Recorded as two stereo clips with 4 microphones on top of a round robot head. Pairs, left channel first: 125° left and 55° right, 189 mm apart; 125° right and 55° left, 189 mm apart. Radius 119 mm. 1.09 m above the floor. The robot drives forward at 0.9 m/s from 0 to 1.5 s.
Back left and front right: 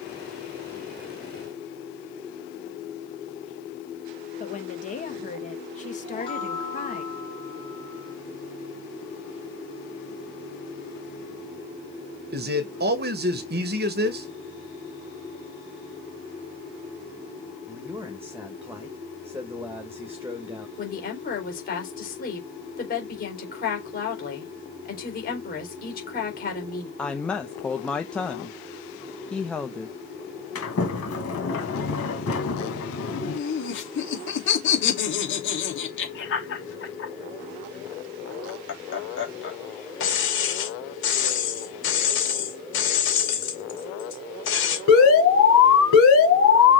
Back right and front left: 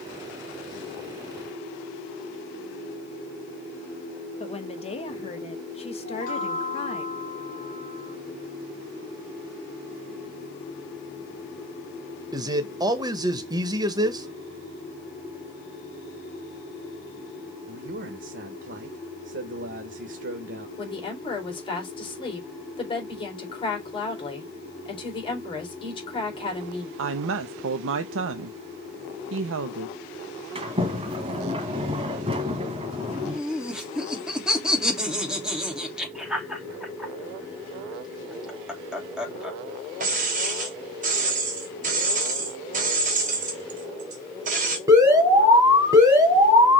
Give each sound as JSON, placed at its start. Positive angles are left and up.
{"t": 4.4, "sound": "a woman speaking", "azimuth_deg": 175, "distance_m": 1.8}
{"t": 6.0, "sound": "a chime", "azimuth_deg": -170, "distance_m": 2.5}
{"t": 12.3, "sound": "a man speaking", "azimuth_deg": -15, "distance_m": 0.9}
{"t": 17.7, "sound": "a man speaking", "azimuth_deg": 25, "distance_m": 1.1}
{"t": 20.8, "sound": "a woman speaking", "azimuth_deg": 170, "distance_m": 4.0}
{"t": 27.0, "sound": "a woman speaking", "azimuth_deg": 40, "distance_m": 0.6}
{"t": 30.6, "sound": "a sliding door", "azimuth_deg": 115, "distance_m": 1.9}
{"t": 33.1, "sound": "laughter", "azimuth_deg": 140, "distance_m": 3.0}
{"t": 40.0, "sound": "breaking glass", "azimuth_deg": 105, "distance_m": 3.0}
{"t": 44.9, "sound": "an alarm", "azimuth_deg": 130, "distance_m": 5.0}